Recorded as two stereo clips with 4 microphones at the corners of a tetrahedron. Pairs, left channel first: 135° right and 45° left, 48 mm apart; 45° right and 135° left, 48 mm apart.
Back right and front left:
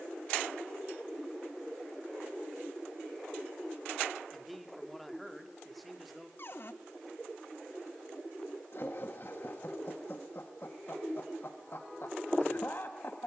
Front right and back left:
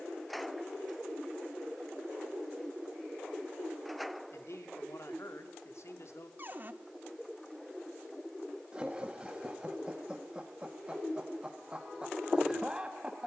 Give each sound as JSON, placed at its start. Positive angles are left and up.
{"t": 4.3, "sound": "a man speaking", "azimuth_deg": -45, "distance_m": 2.0}
{"t": 6.4, "sound": "a cupboard door", "azimuth_deg": -175, "distance_m": 1.0}
{"t": 8.7, "sound": "laughter", "azimuth_deg": -160, "distance_m": 1.4}